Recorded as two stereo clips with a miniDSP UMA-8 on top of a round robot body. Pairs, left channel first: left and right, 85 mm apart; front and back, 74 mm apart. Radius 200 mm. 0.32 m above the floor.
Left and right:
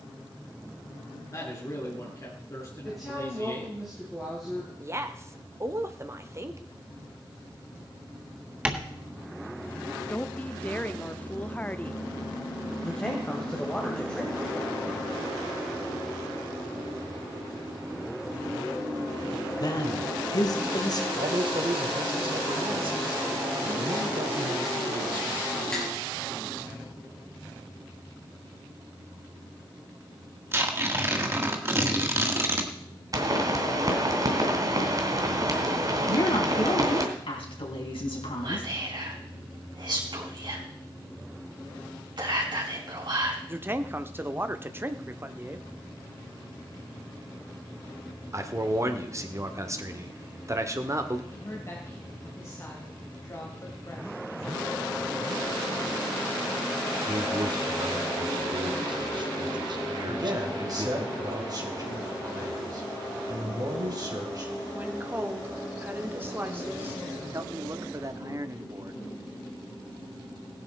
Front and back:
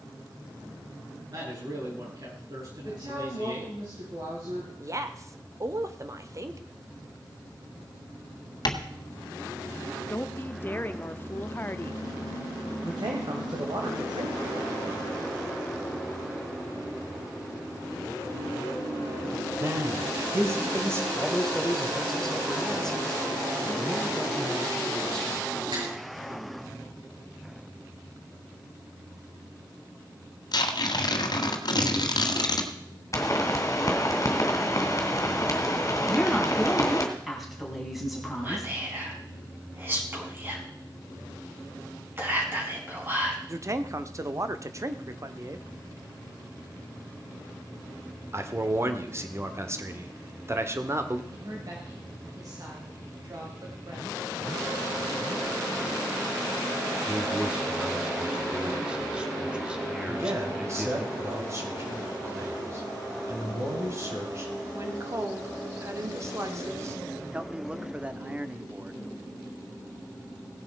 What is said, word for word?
That is really what kept Thurston at Lazy Eight. Mister Glauser? Yes, all of them, I think. Don't be daring or foolhardy. The tank comes to the water to drink. Then, his face always believe the person's performances. You're not kidding? Asked the ladies in surprise. Dutang comes to the water to drink, replied the ape. I forewarn you, Signor Pastrini, that I shall not believe. He heard Becky, his side, draw a quick breath. Again, he set about searching for items, and the more he searched, when cold, cut into slices, helped me look for that ironing board.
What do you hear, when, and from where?
1.3 s a man speaking: 145° left, 7.5 m
2.8 s a woman speaking: straight behind, 9 m
4.8 s a woman speaking: 145° right, 1.6 m
8.7 s tapping: 15° right, 1.5 m
10.1 s a woman speaking: 35° left, 1.0 m
12.8 s a man speaking: 165° left, 2.5 m
19.6 s a man speaking: 125° left, 2 m
21.2 s a man speaking: 80° right, 2.5 m
25.7 s a finger snap: 170° left, 7 m
30.5 s tearing paper: 30° right, 1.6 m
33.1 s a pop: 50° right, 2.5 m
36.1 s a woman speaking: 90° left, 4 m
38.4 s whispering: 120° right, 5 m
43.5 s a man speaking: 150° right, 1.2 m
48.3 s a man speaking: 135° right, 1.6 m
51.3 s a woman speaking: 145° left, 3.5 m
57.1 s a man speaking: 105° right, 2.0 m
60.0 s a man speaking: 130° right, 3.5 m
64.7 s a woman speaking: 150° right, 2.0 m
67.3 s a man speaking: 115° right, 1.1 m